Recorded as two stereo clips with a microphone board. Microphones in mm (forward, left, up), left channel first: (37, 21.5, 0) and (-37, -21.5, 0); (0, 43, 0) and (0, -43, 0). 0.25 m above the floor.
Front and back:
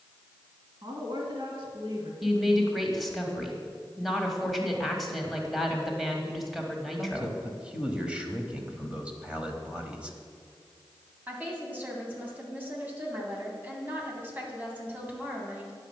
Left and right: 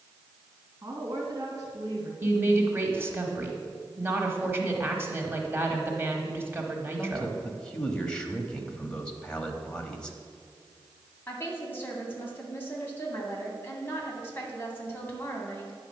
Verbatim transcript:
All Orthodox believers. You'd made a great discovery, not a fortunate accident like that of the man who discovered I felt nitro. a peculiar shrinking from those pallid bodies. I fancy the servants must have misunderstood my letter and not have expected us until tomorrow night.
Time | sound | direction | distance
0.8 | a woman speaking | 130° right | 2 m
2.2 | a woman speaking | 60° right | 1.3 m
7.0 | a man speaking | 155° left | 1.0 m
11.3 | a woman speaking | 150° left | 2 m